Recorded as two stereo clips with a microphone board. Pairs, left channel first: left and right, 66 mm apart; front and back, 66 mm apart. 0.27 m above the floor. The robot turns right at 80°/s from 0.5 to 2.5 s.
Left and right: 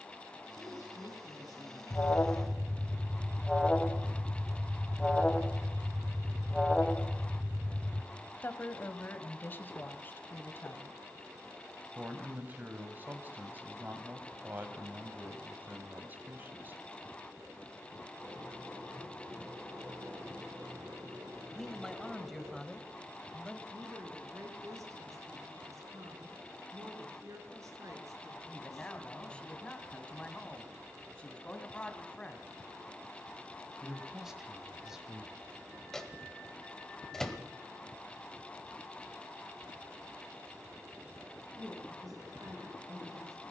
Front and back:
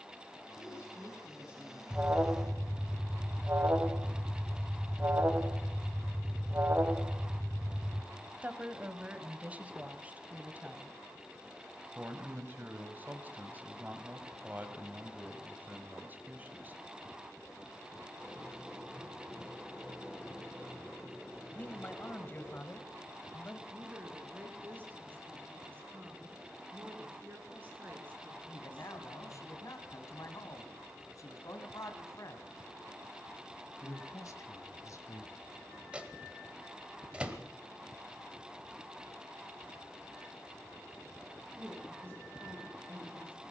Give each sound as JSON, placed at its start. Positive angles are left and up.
{"t": 0.6, "sound": "a woman speaking", "azimuth_deg": 55, "distance_m": 7.0}
{"t": 1.9, "sound": "an alarm", "azimuth_deg": 115, "distance_m": 0.9}
{"t": 8.4, "sound": "a woman speaking", "azimuth_deg": 125, "distance_m": 1.3}
{"t": 11.9, "sound": "a man speaking", "azimuth_deg": -130, "distance_m": 1.5}
{"t": 18.2, "sound": "boiling", "azimuth_deg": -95, "distance_m": 7.5}
{"t": 21.6, "sound": "a man speaking", "azimuth_deg": 5, "distance_m": 1.5}
{"t": 23.7, "sound": "a woman speaking", "azimuth_deg": -120, "distance_m": 3.5}
{"t": 28.5, "sound": "a man speaking", "azimuth_deg": 20, "distance_m": 2.0}
{"t": 33.8, "sound": "a man speaking", "azimuth_deg": -10, "distance_m": 1.5}
{"t": 35.9, "sound": "a microwave", "azimuth_deg": 155, "distance_m": 1.3}
{"t": 41.6, "sound": "a woman speaking", "azimuth_deg": -120, "distance_m": 8.5}